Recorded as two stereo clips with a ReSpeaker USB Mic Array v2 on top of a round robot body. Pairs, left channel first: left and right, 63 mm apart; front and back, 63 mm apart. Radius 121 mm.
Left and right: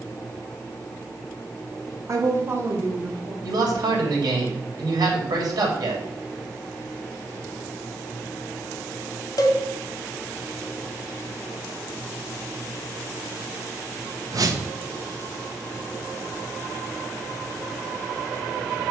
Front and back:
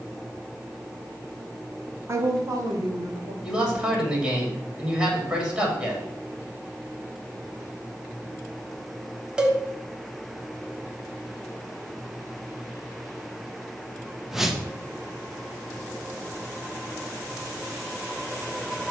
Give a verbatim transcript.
I will follow you. You lost heart in the game, and you haven't braced up yet.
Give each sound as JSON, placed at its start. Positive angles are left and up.
{"t": 2.1, "sound": "a woman speaking", "azimuth_deg": -130, "distance_m": 1.5}
{"t": 3.4, "sound": "a man speaking", "azimuth_deg": -100, "distance_m": 3.0}
{"t": 9.4, "sound": "a cowbell", "azimuth_deg": 105, "distance_m": 1.1}
{"t": 14.3, "sound": "a whoosh", "azimuth_deg": -95, "distance_m": 1.1}